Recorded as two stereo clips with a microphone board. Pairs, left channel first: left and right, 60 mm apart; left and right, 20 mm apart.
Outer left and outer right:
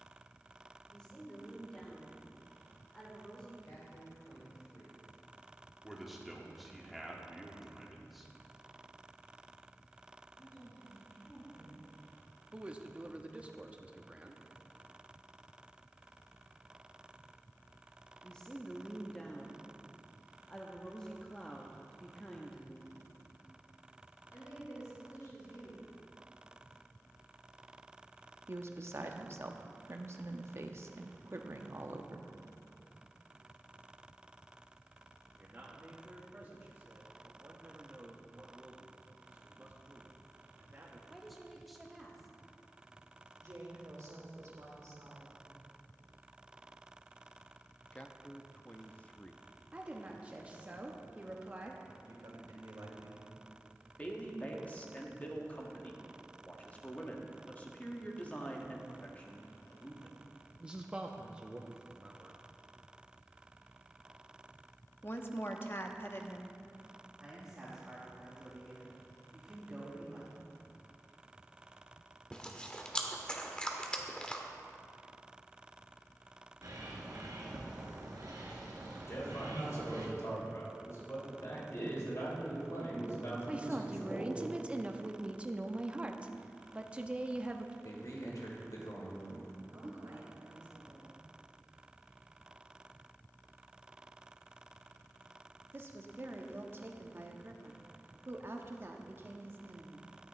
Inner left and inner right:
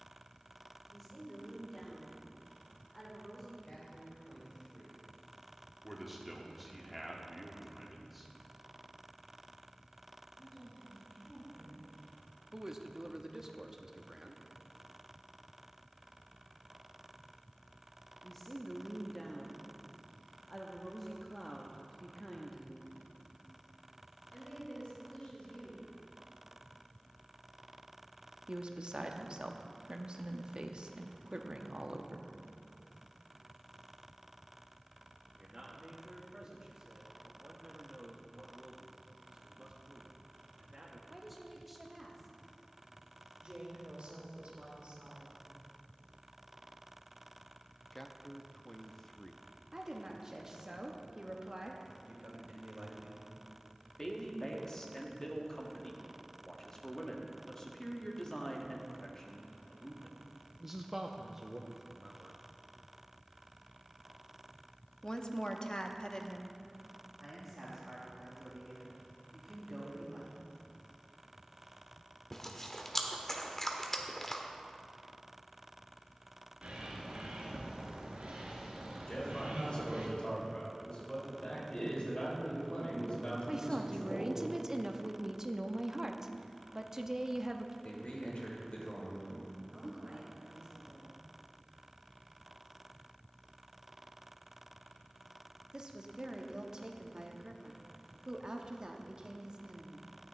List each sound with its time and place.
0.9 s a woman speaking: 10° left (ahead or behind), 2.5 m
3.6 s a man speaking: 75° left (ahead or behind), 3 m
5.8 s a man speaking: 5° right (ahead or behind), 1.4 m
10.3 s a woman speaking: 55° left (ahead or behind), 3.5 m
12.5 s a man speaking: 20° right (ahead or behind), 0.7 m
18.2 s a woman speaking: 15° left (ahead or behind), 0.7 m
24.3 s a woman speaking: 65° left (ahead or behind), 3 m
28.5 s a woman speaking: 45° right (ahead or behind), 0.7 m
35.4 s a man speaking: 30° right (ahead or behind), 1.0 m
41.1 s a woman speaking: centre (ahead or behind), 1.4 m
43.4 s a woman speaking: 60° right (ahead or behind), 2 m
47.9 s a man speaking: 20° left (ahead or behind), 0.5 m
49.7 s a woman speaking: 25° right (ahead or behind), 0.8 m
52.0 s a man speaking: 75° right (ahead or behind), 2 m
54.0 s a woman speaking: 25° left (ahead or behind), 1.2 m
60.6 s a man speaking: 15° right (ahead or behind), 0.5 m
65.0 s a woman speaking: 40° left (ahead or behind), 0.8 m
67.2 s a man speaking: 10° right (ahead or behind), 3.5 m
72.3 s chewing: 15° left (ahead or behind), 0.9 m
76.6 s a bird: 75° right (ahead or behind), 2 m
79.1 s a man speaking: 55° left (ahead or behind), 3 m
83.5 s a woman speaking: 20° right (ahead or behind), 0.6 m
87.8 s a man speaking: 70° left (ahead or behind), 2.5 m
89.7 s a woman speaking: 75° right (ahead or behind), 2.5 m
95.7 s a woman speaking: 40° right (ahead or behind), 0.9 m